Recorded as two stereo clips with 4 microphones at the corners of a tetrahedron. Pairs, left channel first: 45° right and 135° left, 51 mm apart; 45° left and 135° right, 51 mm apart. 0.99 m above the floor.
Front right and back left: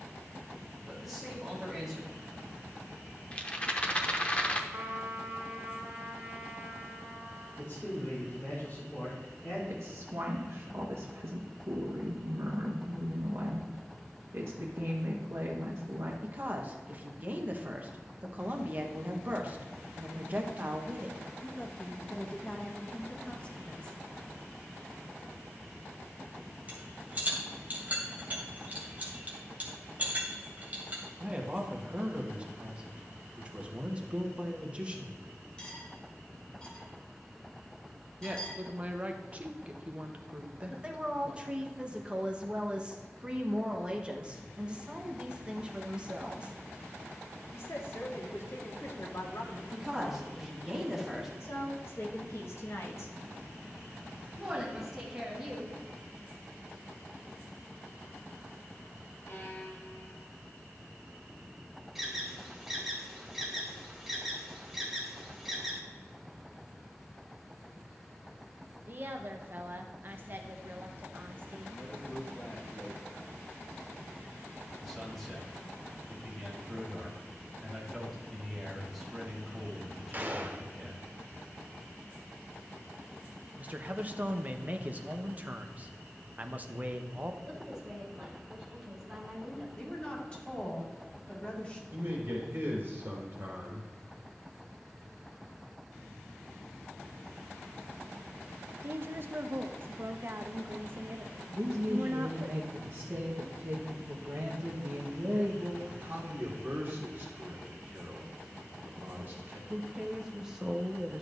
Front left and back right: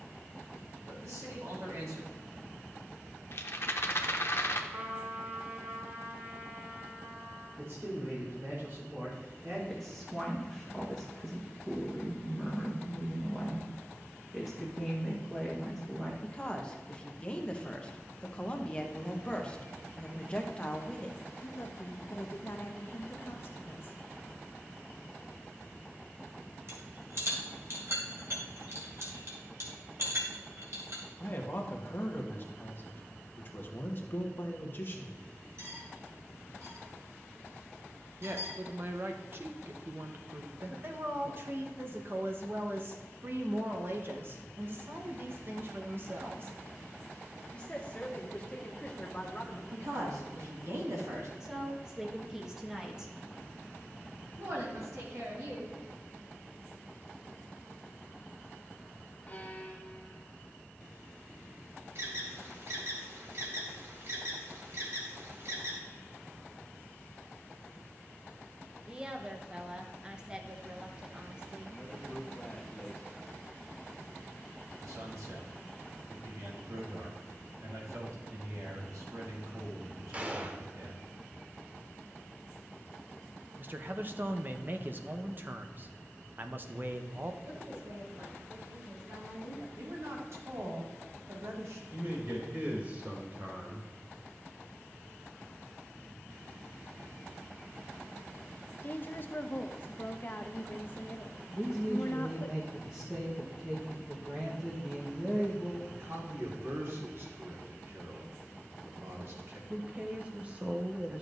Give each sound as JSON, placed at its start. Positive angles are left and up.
{"t": 0.8, "sound": "a man speaking", "azimuth_deg": -140, "distance_m": 3.5}
{"t": 3.3, "sound": "a rattle", "azimuth_deg": 15, "distance_m": 0.9}
{"t": 4.7, "sound": "a trumpet", "azimuth_deg": 175, "distance_m": 3.5}
{"t": 7.6, "sound": "a man speaking", "azimuth_deg": -90, "distance_m": 4.0}
{"t": 9.7, "sound": "a woman speaking", "azimuth_deg": 145, "distance_m": 1.3}
{"t": 16.2, "sound": "a woman speaking", "azimuth_deg": 105, "distance_m": 1.0}
{"t": 21.4, "sound": "a woman speaking", "azimuth_deg": 20, "distance_m": 1.2}
{"t": 26.7, "sound": "a rattle", "azimuth_deg": -165, "distance_m": 2.5}
{"t": 31.2, "sound": "a man speaking", "azimuth_deg": 75, "distance_m": 1.3}
{"t": 35.6, "sound": "cutlery clinking", "azimuth_deg": -115, "distance_m": 2.5}
{"t": 38.2, "sound": "a woman speaking", "azimuth_deg": -170, "distance_m": 0.9}
{"t": 40.7, "sound": "a woman speaking", "azimuth_deg": -160, "distance_m": 1.0}
{"t": 47.5, "sound": "a man speaking", "azimuth_deg": -20, "distance_m": 1.6}
{"t": 49.7, "sound": "a woman speaking", "azimuth_deg": -145, "distance_m": 2.0}
{"t": 51.4, "sound": "a woman speaking", "azimuth_deg": -60, "distance_m": 1.4}
{"t": 54.4, "sound": "a woman speaking", "azimuth_deg": -145, "distance_m": 2.0}
{"t": 59.3, "sound": "a violin", "azimuth_deg": -10, "distance_m": 1.9}
{"t": 62.0, "sound": "an alarm", "azimuth_deg": -140, "distance_m": 1.9}
{"t": 68.9, "sound": "a woman speaking", "azimuth_deg": 155, "distance_m": 0.9}
{"t": 71.7, "sound": "a man speaking", "azimuth_deg": -25, "distance_m": 1.2}
{"t": 74.8, "sound": "a man speaking", "azimuth_deg": -135, "distance_m": 2.0}
{"t": 80.1, "sound": "a gunshot", "azimuth_deg": 175, "distance_m": 0.8}
{"t": 83.6, "sound": "a man speaking", "azimuth_deg": -175, "distance_m": 0.7}
{"t": 87.5, "sound": "a woman speaking", "azimuth_deg": -140, "distance_m": 3.5}
{"t": 89.8, "sound": "a woman speaking", "azimuth_deg": -115, "distance_m": 2.0}
{"t": 91.9, "sound": "a man speaking", "azimuth_deg": 180, "distance_m": 3.5}
{"t": 98.8, "sound": "a woman speaking", "azimuth_deg": 95, "distance_m": 0.7}
{"t": 101.5, "sound": "a man speaking", "azimuth_deg": 160, "distance_m": 1.1}
{"t": 105.8, "sound": "a man speaking", "azimuth_deg": -175, "distance_m": 1.9}
{"t": 109.7, "sound": "a woman speaking", "azimuth_deg": -160, "distance_m": 0.6}